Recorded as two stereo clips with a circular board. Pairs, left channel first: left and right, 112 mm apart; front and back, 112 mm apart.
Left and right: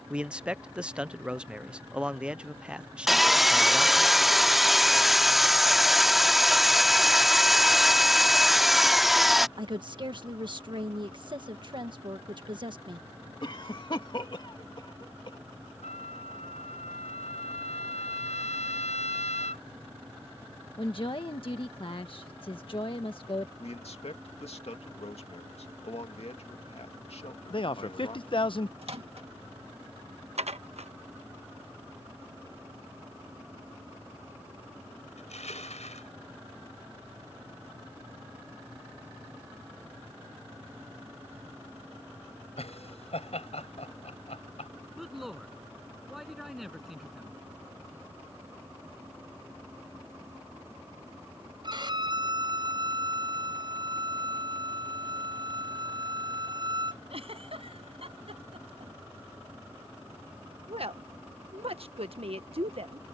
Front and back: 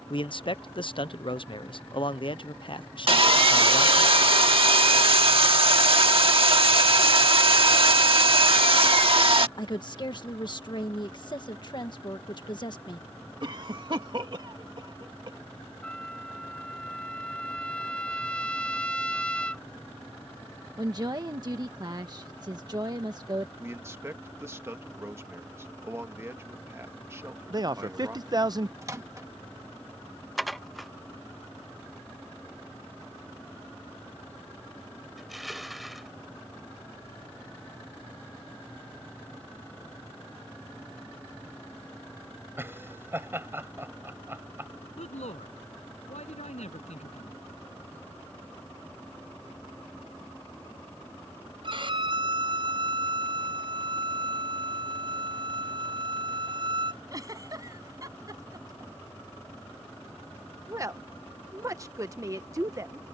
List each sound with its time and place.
0.1 s a man speaking: 15° right
3.1 s sawing: straight behind
9.6 s a woman speaking: 45° right
13.4 s a cough: 135° left
15.8 s a trumpet: 80° left
20.8 s a woman speaking: 130° left
23.6 s a man speaking: 115° left
27.5 s a man speaking: 130° left
28.8 s a microwave: 120° right
30.4 s dishes clattering: 90° right
35.2 s crushing: 90° left
42.6 s laughter: 110° left
45.0 s a man speaking: straight ahead
51.6 s a violin: 140° right
57.1 s a giggle: 125° right
60.7 s a woman speaking: 120° right